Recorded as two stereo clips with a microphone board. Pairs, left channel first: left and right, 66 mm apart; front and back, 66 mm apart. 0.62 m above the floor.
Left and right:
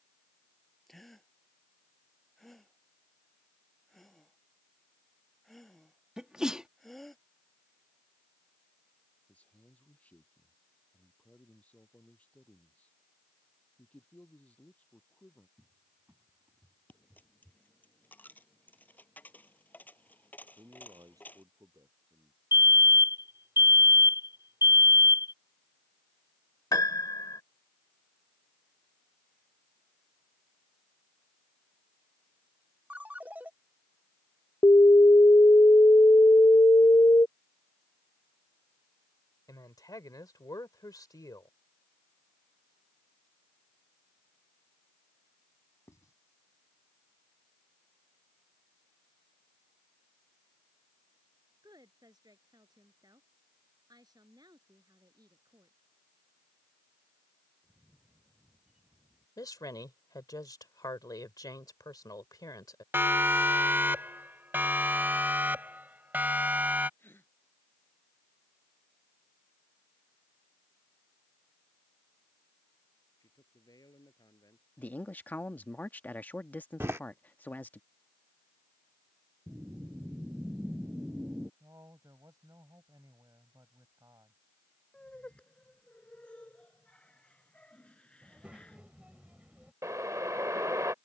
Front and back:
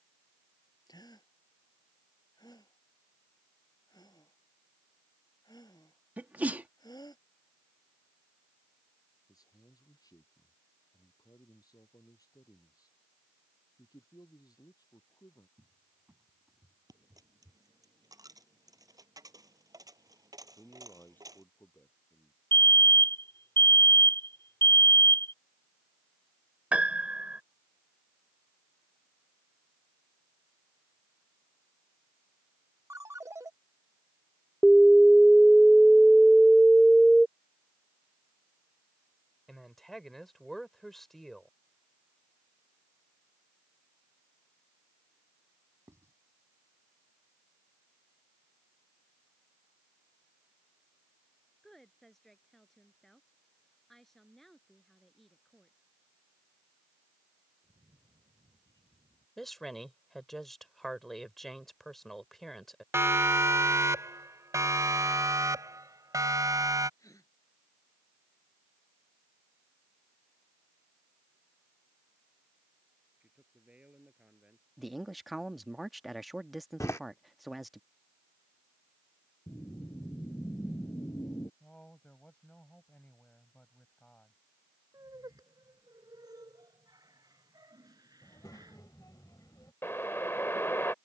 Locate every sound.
0.9 s a gasp: 5° left
6.2 s a sneeze: 155° right
9.3 s a man speaking: 20° left
15.6 s a cupboard door: 120° right
16.9 s a dropped coin: 155° left
20.6 s a man speaking: 60° right
22.5 s a fire alarm: 50° right
26.7 s a piano: 110° left
32.9 s a ringtone: 145° right
34.6 s an alarm: 80° left
39.5 s a man speaking: 85° left
45.9 s writing: 135° left
51.6 s a woman speaking: 85° right
57.6 s a camera shutter: 165° right
59.4 s a woman speaking: 85° left
62.9 s a siren: 140° right; by 66.9 s 150° right
67.0 s a gasp: 35° left
73.2 s a man speaking: 110° left
74.8 s a man speaking: 90° left
76.8 s a door slam: 40° right
79.5 s a whoosh: 25° right
81.6 s a man speaking: 70° right
84.9 s laughter: 165° left
88.2 s a child speaking: 15° right
89.8 s a whoosh: 55° right